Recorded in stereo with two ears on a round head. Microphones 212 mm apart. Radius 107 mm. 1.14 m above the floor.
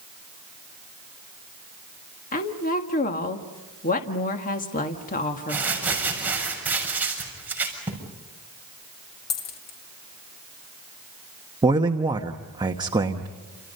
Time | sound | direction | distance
2.3 | a woman speaking | 40° left (ahead or behind) | 1.6 m
5.5 | crumpling | 5° right (ahead or behind) | 7 m
9.3 | a dropped coin | 80° left | 3 m
11.6 | a man speaking | 20° right (ahead or behind) | 1.2 m